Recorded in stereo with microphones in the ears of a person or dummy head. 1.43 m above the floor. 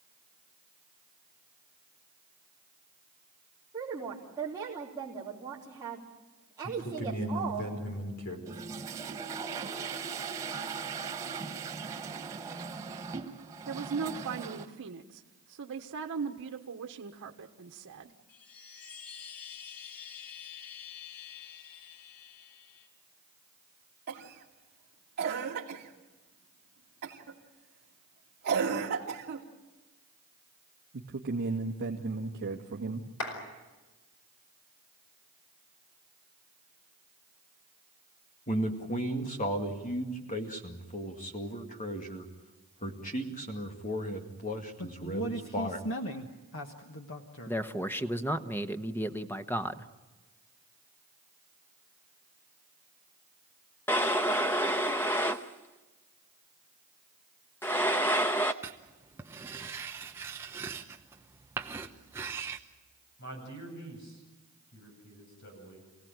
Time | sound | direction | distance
3.7 | a woman speaking | 10° right (ahead or behind) | 4 m
6.6 | a man speaking | 55° left (ahead or behind) | 5 m
8.5 | a toilet flushing | 20° right (ahead or behind) | 1.3 m
13.7 | a woman speaking | 75° right (ahead or behind) | 1.4 m
18.3 | a chime | 55° left (ahead or behind) | 4 m
24.1 | a cough | 50° right (ahead or behind) | 2.5 m
30.9 | a man speaking | 55° right (ahead or behind) | 2 m
33.2 | a clap | 85° left | 5 m
38.5 | a man speaking | 35° left (ahead or behind) | 2.5 m
44.8 | a man speaking | 65° left (ahead or behind) | 1.4 m
47.5 | a man speaking | 10° left (ahead or behind) | 0.9 m
53.9 | a drawer | 15° left (ahead or behind) | 0.7 m
58.6 | writing | 10° right (ahead or behind) | 0.9 m
63.2 | a man speaking | 60° left (ahead or behind) | 8 m